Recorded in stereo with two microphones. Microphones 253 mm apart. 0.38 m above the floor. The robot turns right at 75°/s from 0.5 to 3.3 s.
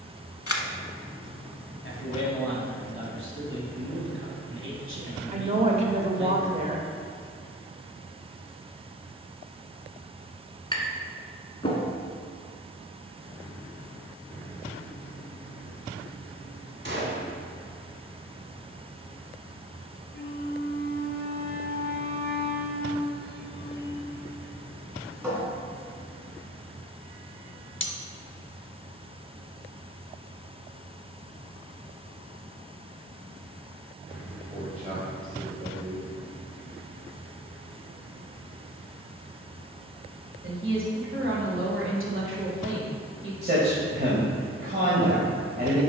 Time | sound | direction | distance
0.5 | a camera shutter | 65° left (ahead or behind) | 0.7 m
1.8 | a man speaking | 125° left | 2 m
5.3 | a woman speaking | 25° right (ahead or behind) | 1.0 m
10.7 | tapping | 20° left (ahead or behind) | 1.3 m
16.9 | a gunshot | 50° right (ahead or behind) | 1.4 m
20.1 | a flute | 40° left (ahead or behind) | 0.6 m
25.2 | a cupboard door | 10° right (ahead or behind) | 2.0 m
27.8 | cutlery clinking | 55° left (ahead or behind) | 0.7 m
34.5 | a man speaking | 35° right (ahead or behind) | 2.5 m
40.4 | a woman speaking | 50° right (ahead or behind) | 2 m
43.4 | a man speaking | 40° right (ahead or behind) | 1.7 m